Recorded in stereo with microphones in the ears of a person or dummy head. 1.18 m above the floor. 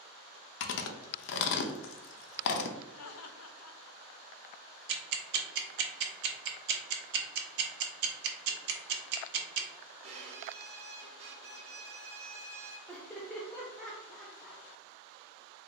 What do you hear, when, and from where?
0.6 s chewing: 65° left (ahead or behind), 0.5 m
2.9 s laughter: 80° left, 0.6 m
4.9 s ticking: 60° right (ahead or behind), 0.8 m
10.0 s a violin: 35° right (ahead or behind), 0.6 m
12.9 s laughter: 5° left (ahead or behind), 0.5 m